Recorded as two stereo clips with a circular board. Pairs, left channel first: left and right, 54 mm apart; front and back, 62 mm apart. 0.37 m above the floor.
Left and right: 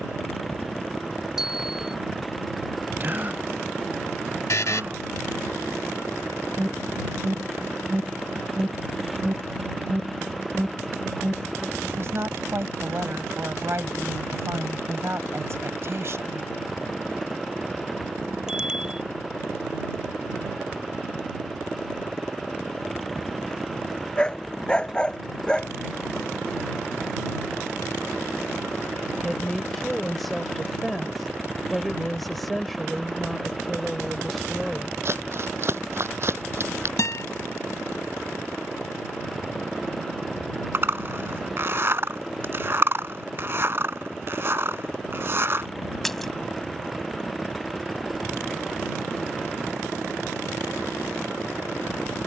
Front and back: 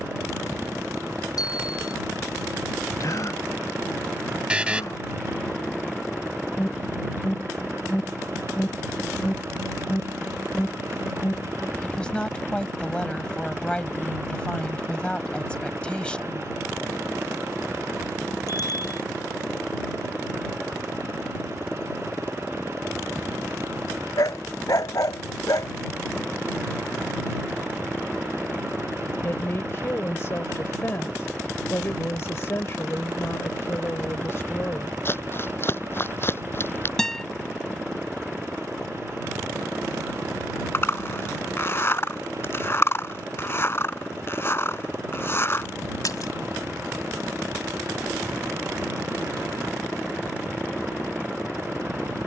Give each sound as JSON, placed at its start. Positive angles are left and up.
{"t": 1.4, "sound": "a bicycle bell", "azimuth_deg": -10}
{"t": 3.0, "sound": "a gasp", "azimuth_deg": -35}
{"t": 4.5, "sound": "a buzzer", "azimuth_deg": 110}
{"t": 6.6, "sound": "an alarm", "azimuth_deg": -50}
{"t": 11.8, "sound": "a woman speaking", "azimuth_deg": -70}
{"t": 18.5, "sound": "a bicycle bell", "azimuth_deg": -15}
{"t": 24.2, "sound": "a dog barking", "azimuth_deg": 15}
{"t": 29.2, "sound": "a woman speaking", "azimuth_deg": 0}
{"t": 35.0, "sound": "crumpling", "azimuth_deg": -50}
{"t": 37.0, "sound": "a guitar", "azimuth_deg": 80}
{"t": 40.7, "sound": "a zipper", "azimuth_deg": -45}
{"t": 46.0, "sound": "a splash", "azimuth_deg": 5}